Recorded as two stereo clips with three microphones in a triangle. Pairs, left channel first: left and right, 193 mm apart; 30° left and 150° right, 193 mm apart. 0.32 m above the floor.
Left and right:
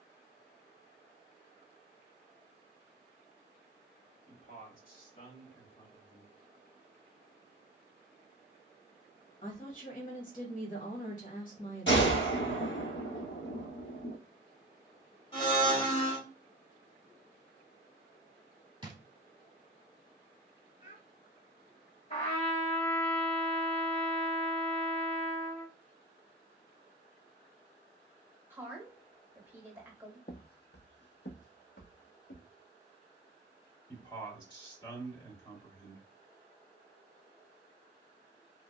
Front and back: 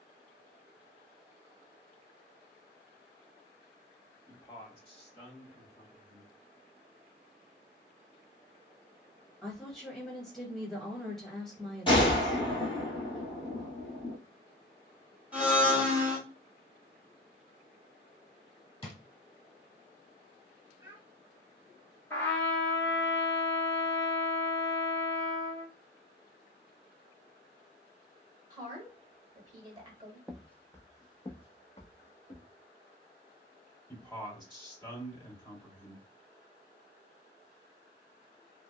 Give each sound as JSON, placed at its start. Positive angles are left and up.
{"t": 4.3, "sound": "a man speaking", "azimuth_deg": 95, "distance_m": 1.2}
{"t": 9.4, "sound": "a woman speaking", "azimuth_deg": 115, "distance_m": 1.3}
{"t": 11.9, "sound": "a gunshot", "azimuth_deg": 90, "distance_m": 1.5}
{"t": 15.3, "sound": "a blender", "azimuth_deg": 130, "distance_m": 1.1}
{"t": 18.8, "sound": "a drawer", "azimuth_deg": -30, "distance_m": 1.0}
{"t": 20.8, "sound": "a child speaking", "azimuth_deg": 60, "distance_m": 2.0}
{"t": 22.1, "sound": "a trumpet", "azimuth_deg": 100, "distance_m": 1.3}
{"t": 28.5, "sound": "a woman speaking", "azimuth_deg": -150, "distance_m": 1.3}
{"t": 30.3, "sound": "footsteps", "azimuth_deg": 125, "distance_m": 0.6}
{"t": 33.9, "sound": "a man speaking", "azimuth_deg": 55, "distance_m": 1.5}